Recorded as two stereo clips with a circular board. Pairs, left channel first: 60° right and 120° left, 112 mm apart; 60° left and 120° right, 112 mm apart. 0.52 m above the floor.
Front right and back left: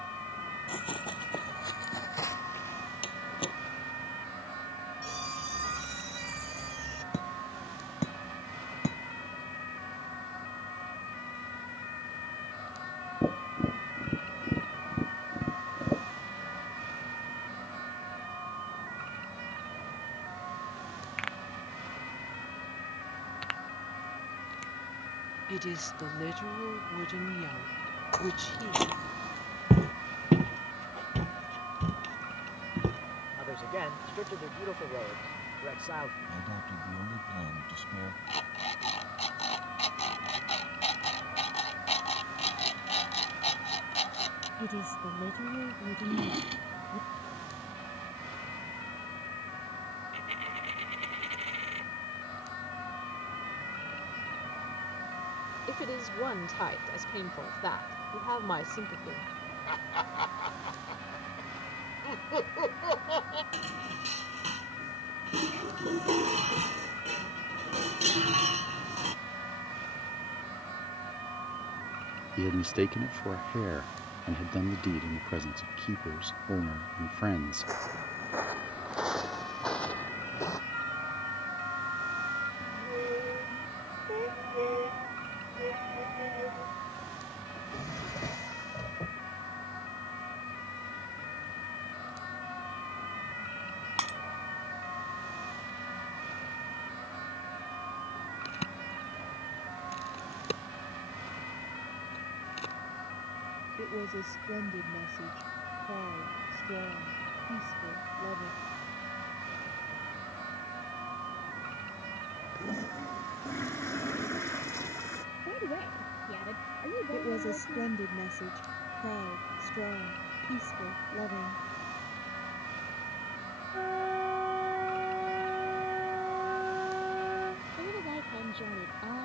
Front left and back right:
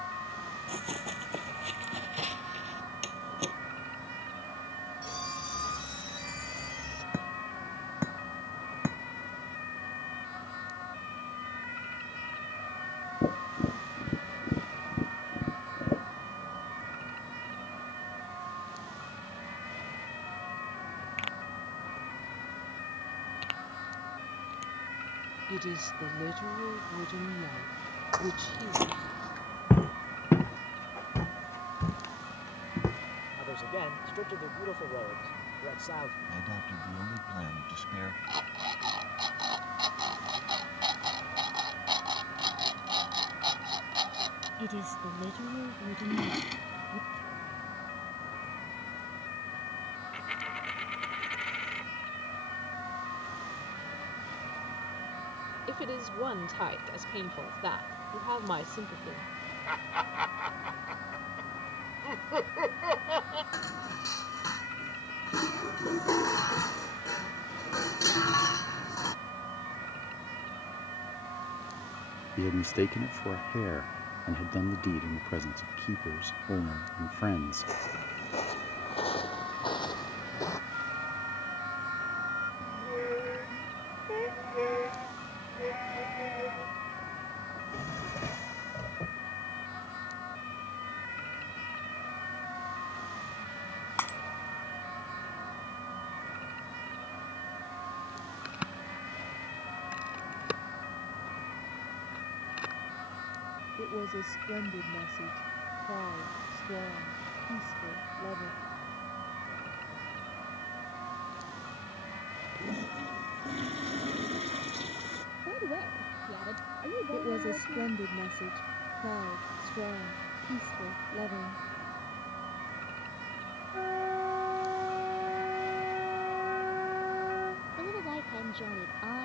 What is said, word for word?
It is the literal wooden yoke which he... Others again predicted a beautiful road direct south. I adopted the only plan with the spare... It is the literal wooden yoke. If it is one tithe as painful as that, you have my sympathy. He had mistaken it for a hare, and had done the deed in the presence of keepers, owner, and friends. It was a splendid message, proud, strong, peaceful, loving. By the way, he added, are you going It was a splendid tonight? message, proud, strong, peaceful, loving. A little wife hadn't sounded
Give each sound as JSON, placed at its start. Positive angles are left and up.
{"t": 0.7, "sound": "running footsteps", "azimuth_deg": -95}
{"t": 3.0, "sound": "a door slam", "azimuth_deg": -100}
{"t": 5.0, "sound": "a squeak", "azimuth_deg": 100}
{"t": 7.1, "sound": "hammering", "azimuth_deg": -50}
{"t": 13.2, "sound": "tapping", "azimuth_deg": 20}
{"t": 21.2, "sound": "a pop", "azimuth_deg": -145}
{"t": 25.5, "sound": "a woman speaking", "azimuth_deg": -150}
{"t": 28.1, "sound": "footsteps", "azimuth_deg": -70}
{"t": 33.4, "sound": "a man speaking", "azimuth_deg": 45}
{"t": 36.3, "sound": "a man speaking", "azimuth_deg": 145}
{"t": 38.3, "sound": "an alarm clock", "azimuth_deg": -75}
{"t": 44.6, "sound": "a woman speaking", "azimuth_deg": -130}
{"t": 46.0, "sound": "a drawer", "azimuth_deg": 150}
{"t": 50.1, "sound": "a dropped coin", "azimuth_deg": 145}
{"t": 55.7, "sound": "a woman speaking", "azimuth_deg": -100}
{"t": 59.7, "sound": "laughter", "azimuth_deg": -45}
{"t": 63.5, "sound": "dishes clattering", "azimuth_deg": 120}
{"t": 72.4, "sound": "a man speaking", "azimuth_deg": 60}
{"t": 77.6, "sound": "footsteps", "azimuth_deg": 60}
{"t": 80.7, "sound": "a flute", "azimuth_deg": -175}
{"t": 82.6, "sound": "a squeak", "azimuth_deg": 140}
{"t": 87.6, "sound": "a drawer", "azimuth_deg": -5}
{"t": 94.0, "sound": "breaking glass", "azimuth_deg": 130}
{"t": 98.5, "sound": "a crack", "azimuth_deg": -40}
{"t": 103.8, "sound": "a woman speaking", "azimuth_deg": 125}
{"t": 112.5, "sound": "a toilet flushing", "azimuth_deg": -125}
{"t": 115.5, "sound": "a woman speaking", "azimuth_deg": -70}
{"t": 117.1, "sound": "a woman speaking", "azimuth_deg": -75}
{"t": 123.7, "sound": "a flute", "azimuth_deg": -170}
{"t": 127.8, "sound": "a woman speaking", "azimuth_deg": 155}